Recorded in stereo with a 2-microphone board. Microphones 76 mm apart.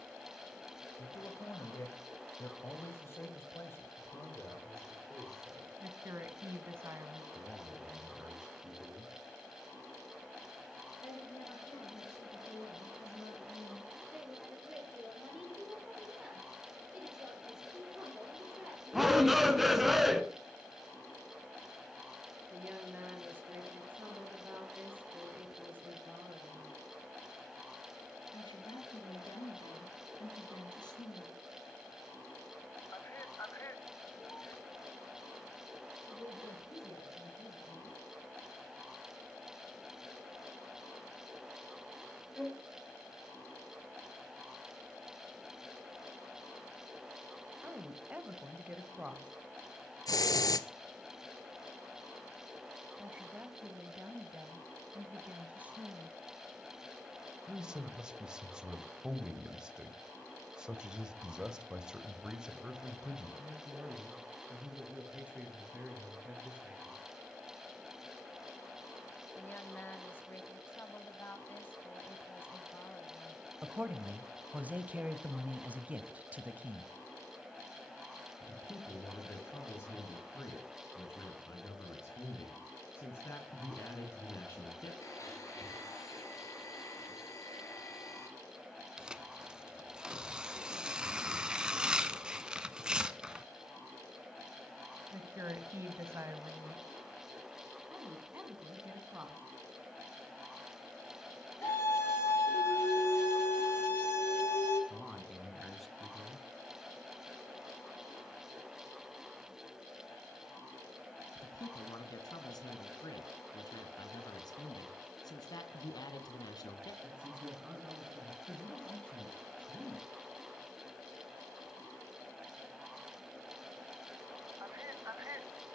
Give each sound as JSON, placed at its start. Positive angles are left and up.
{"t": 1.0, "sound": "a man speaking", "side_deg": 35, "distance_m": 1.9}
{"t": 4.0, "sound": "a man speaking", "side_deg": 5, "distance_m": 7.0}
{"t": 5.8, "sound": "a woman speaking", "side_deg": -35, "distance_m": 2.0}
{"t": 7.3, "sound": "a man speaking", "side_deg": -10, "distance_m": 5.5}
{"t": 11.0, "sound": "a woman speaking", "side_deg": 50, "distance_m": 5.0}
{"t": 14.1, "sound": "a woman speaking", "side_deg": -10, "distance_m": 7.5}
{"t": 18.9, "sound": "a shout", "side_deg": -5, "distance_m": 2.5}
{"t": 22.5, "sound": "a woman speaking", "side_deg": -25, "distance_m": 4.5}
{"t": 28.3, "sound": "a woman speaking", "side_deg": 75, "distance_m": 4.0}
{"t": 32.9, "sound": "a man speaking", "side_deg": 35, "distance_m": 1.4}
{"t": 36.0, "sound": "a woman speaking", "side_deg": 45, "distance_m": 7.5}
{"t": 42.4, "sound": "a violin", "side_deg": -5, "distance_m": 3.5}
{"t": 47.6, "sound": "a woman speaking", "side_deg": -15, "distance_m": 1.5}
{"t": 50.1, "sound": "a hiss", "side_deg": 60, "distance_m": 0.9}
{"t": 53.0, "sound": "a woman speaking", "side_deg": -20, "distance_m": 1.1}
{"t": 57.5, "sound": "a man speaking", "side_deg": -10, "distance_m": 1.4}
{"t": 63.4, "sound": "a man speaking", "side_deg": -15, "distance_m": 5.5}
{"t": 69.3, "sound": "a woman speaking", "side_deg": 30, "distance_m": 1.5}
{"t": 73.6, "sound": "a man speaking", "side_deg": -20, "distance_m": 1.2}
{"t": 78.4, "sound": "a man speaking", "side_deg": 35, "distance_m": 4.0}
{"t": 85.0, "sound": "a blender", "side_deg": 45, "distance_m": 4.5}
{"t": 89.0, "sound": "tearing paper", "side_deg": -10, "distance_m": 1.0}
{"t": 95.1, "sound": "a woman speaking", "side_deg": -35, "distance_m": 1.3}
{"t": 97.9, "sound": "a woman speaking", "side_deg": -25, "distance_m": 2.5}
{"t": 101.6, "sound": "a scream", "side_deg": 30, "distance_m": 7.0}
{"t": 104.9, "sound": "a man speaking", "side_deg": 0, "distance_m": 2.5}
{"t": 111.3, "sound": "a man speaking", "side_deg": 65, "distance_m": 2.5}
{"t": 117.0, "sound": "a man speaking", "side_deg": -15, "distance_m": 3.5}
{"t": 118.5, "sound": "a man speaking", "side_deg": 15, "distance_m": 2.0}
{"t": 124.6, "sound": "a man speaking", "side_deg": -40, "distance_m": 1.5}